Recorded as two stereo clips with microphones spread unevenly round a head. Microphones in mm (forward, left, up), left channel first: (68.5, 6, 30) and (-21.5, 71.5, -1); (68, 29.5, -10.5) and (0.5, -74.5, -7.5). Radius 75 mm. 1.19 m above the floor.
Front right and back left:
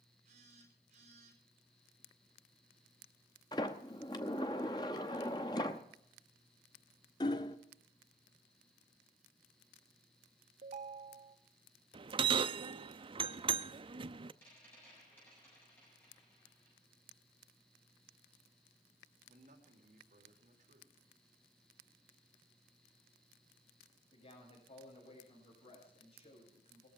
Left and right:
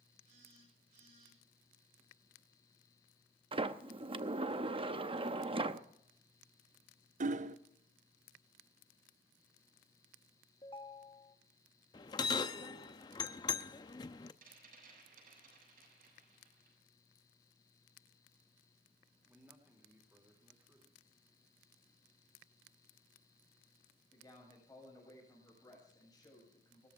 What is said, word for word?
The gown had fallen away from her breast and showed the convulsions.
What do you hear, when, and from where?
0.2 s a phone buzzing: straight behind, 4.5 m
3.5 s a sliding door: 85° right, 0.8 m
7.2 s hammering: 105° right, 0.7 m
10.6 s a ringtone: 120° left, 1.4 m
11.9 s a bell: 100° left, 0.6 m
14.4 s a rattle: 115° right, 7 m
19.3 s a man speaking: 160° left, 3 m
24.1 s a man speaking: 10° right, 7 m